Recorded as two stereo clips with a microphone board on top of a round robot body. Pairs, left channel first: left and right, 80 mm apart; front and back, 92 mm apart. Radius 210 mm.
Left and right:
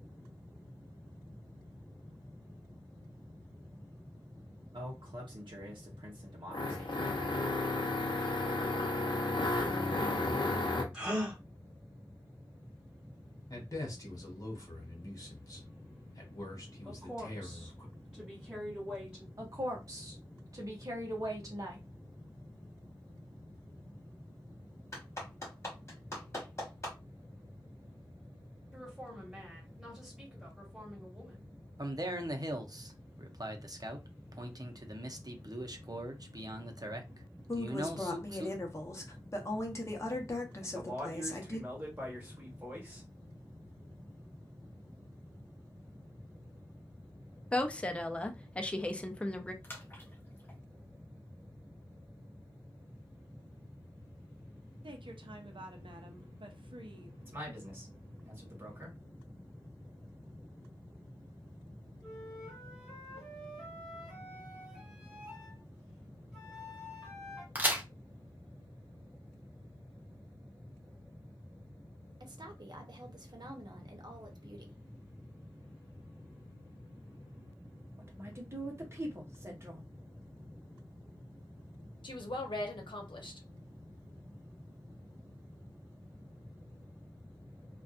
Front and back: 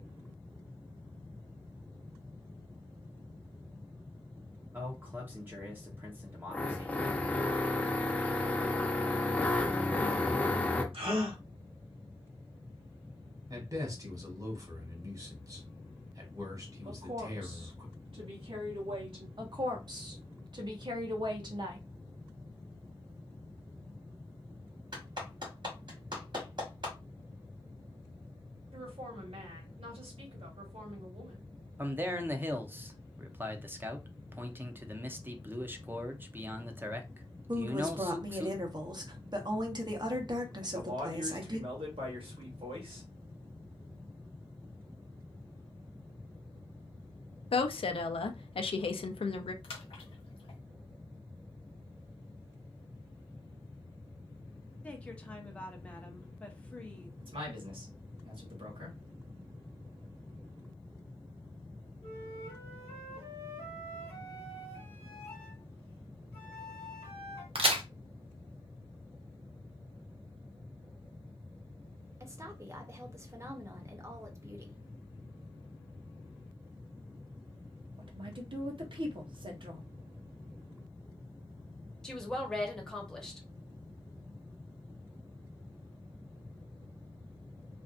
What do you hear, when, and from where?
4.7 s a man speaking: 110° right, 0.6 m
6.5 s a drill: 75° left, 0.7 m
10.9 s a gasp: 170° right, 1.1 m
13.5 s a man speaking: 130° left, 1.5 m
16.9 s a woman speaking: 165° right, 0.9 m
19.4 s a woman speaking: 140° right, 0.6 m
24.9 s a clap: 145° left, 1.3 m
28.7 s a woman speaking: 175° right, 1.2 m
31.8 s a man speaking: 115° right, 0.7 m
37.5 s a woman speaking: 140° left, 0.9 m
40.6 s a man speaking: 160° right, 1.2 m
47.5 s a woman speaking: 15° left, 0.5 m
49.6 s a splash: 25° left, 0.5 m
54.8 s a woman speaking: 75° right, 0.6 m
57.2 s a man speaking: 155° right, 1.4 m
62.0 s a flute: 5° right, 0.7 m
67.5 s a crack: 160° right, 0.6 m
72.2 s a woman speaking: 120° right, 0.8 m
78.0 s a woman speaking: 150° right, 0.7 m
82.0 s a woman speaking: 85° left, 0.9 m